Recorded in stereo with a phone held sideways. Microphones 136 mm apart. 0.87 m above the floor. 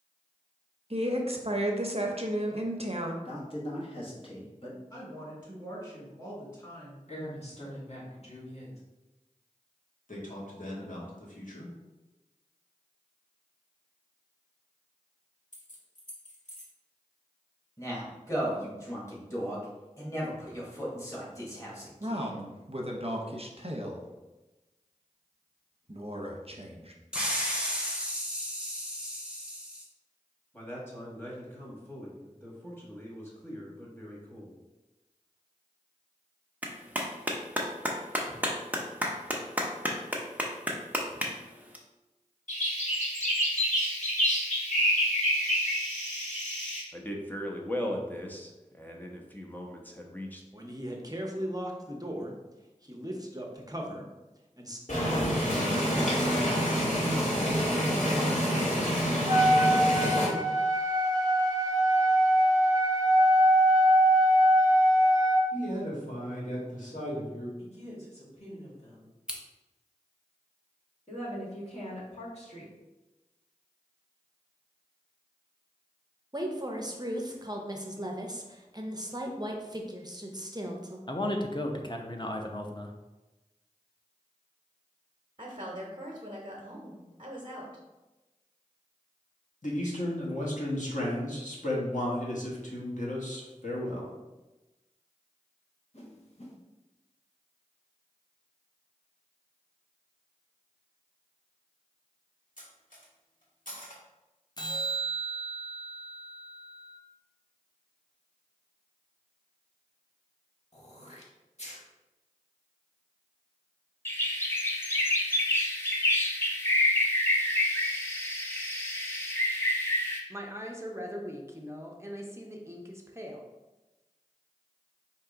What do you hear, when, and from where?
0.9 s a woman speaking: 45° right (ahead or behind), 0.6 m
3.2 s a man speaking: 45° left (ahead or behind), 1.3 m
4.9 s a woman speaking: 30° left (ahead or behind), 2 m
7.1 s a woman speaking: 50° left (ahead or behind), 1.6 m
10.1 s a man speaking: 75° left (ahead or behind), 1.4 m
15.5 s keys jangling: 65° left (ahead or behind), 1.1 m
17.8 s a man speaking: 20° left (ahead or behind), 1.5 m
22.0 s a man speaking: 45° right (ahead or behind), 0.7 m
27.1 s a hiss: 5° right (ahead or behind), 0.8 m
30.5 s a man speaking: 15° left (ahead or behind), 1.4 m
36.6 s a clap: 10° right (ahead or behind), 0.6 m
42.5 s a bird: 65° left (ahead or behind), 1.4 m
46.9 s a man speaking: 15° left (ahead or behind), 0.7 m
50.5 s a man speaking: 25° right (ahead or behind), 0.7 m
54.9 s boiling: 75° left (ahead or behind), 1.9 m
59.3 s a trumpet: 25° right (ahead or behind), 0.8 m
65.5 s a man speaking: 70° left (ahead or behind), 2.0 m
67.6 s a woman speaking: 50° left (ahead or behind), 2 m
69.3 s scissors: 5° right (ahead or behind), 0.7 m
71.1 s a woman speaking: 55° left (ahead or behind), 1.9 m
76.3 s a woman speaking: 30° right (ahead or behind), 0.6 m
81.1 s a man speaking: 35° left (ahead or behind), 0.5 m
85.4 s a woman speaking: 40° right (ahead or behind), 0.9 m
89.6 s a man speaking: 65° left (ahead or behind), 1.3 m
95.9 s a whoosh: 50° left (ahead or behind), 0.8 m
102.6 s cutlery clinking: 80° left, 1.2 m
104.6 s a bell: 30° left (ahead or behind), 0.5 m
110.7 s throat clearing: 55° left (ahead or behind), 0.9 m
114.0 s a bird: 15° left (ahead or behind), 0.7 m
120.3 s a woman speaking: 20° right (ahead or behind), 0.6 m